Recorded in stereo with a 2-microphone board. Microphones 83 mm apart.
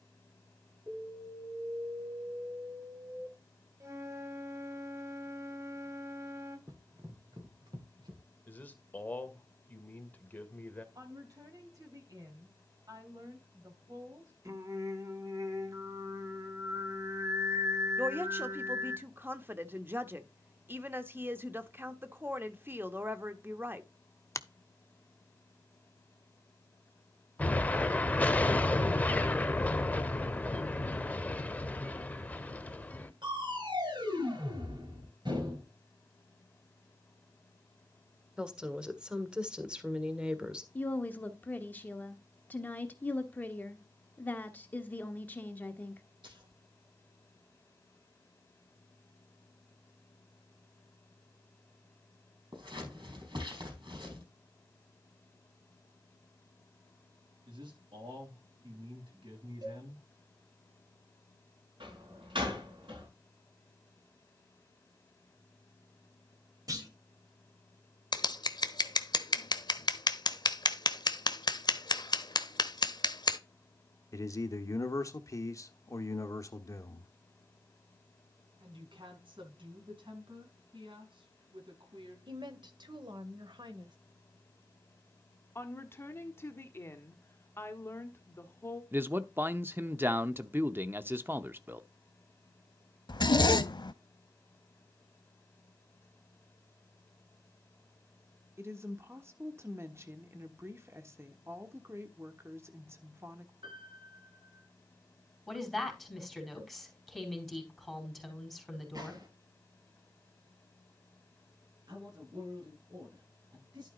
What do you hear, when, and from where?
0.9 s an alarm: 50° right (ahead or behind), 7 m
3.8 s a flute: 40° right (ahead or behind), 1.5 m
6.7 s running footsteps: 55° right (ahead or behind), 1.9 m; by 8.2 s 60° right (ahead or behind), 3.5 m
8.5 s a man speaking: 20° left (ahead or behind), 1.7 m
10.9 s a woman speaking: 45° right (ahead or behind), 3 m
14.4 s singing: 40° right (ahead or behind), 1.9 m
18.0 s a woman speaking: 25° right (ahead or behind), 0.9 m
24.4 s a finger snap: 35° left (ahead or behind), 0.6 m
27.4 s an explosion: 15° left (ahead or behind), 0.8 m
33.2 s crushing: 60° right (ahead or behind), 4 m
38.4 s a woman speaking: 10° right (ahead or behind), 1.7 m
40.8 s a woman speaking: 20° left (ahead or behind), 1.3 m
46.2 s a splash: 70° right (ahead or behind), 8 m
52.5 s scissors: 70° right (ahead or behind), 4.5 m
57.5 s a man speaking: 70° right (ahead or behind), 9 m
59.6 s a cowbell: 55° right (ahead or behind), 6 m
61.8 s a door slam: 80° right, 5 m
66.7 s a clunk: 45° right (ahead or behind), 3 m
68.1 s scissors: 55° left (ahead or behind), 0.9 m
74.1 s a man speaking: 40° left (ahead or behind), 1.0 m
78.6 s a woman speaking: 80° right, 4 m
82.3 s a woman speaking: 65° right (ahead or behind), 1.7 m
85.5 s a woman speaking: 30° left (ahead or behind), 1.4 m
88.9 s a man speaking: 25° right (ahead or behind), 0.7 m
93.1 s a zipper: 60° left (ahead or behind), 0.6 m
98.6 s a woman speaking: 30° right (ahead or behind), 1.4 m
103.6 s a piano: 80° right, 7 m
105.5 s a woman speaking: centre (ahead or behind), 4.5 m
108.9 s a gunshot: 50° right (ahead or behind), 5 m
111.9 s a man speaking: 55° right (ahead or behind), 6.5 m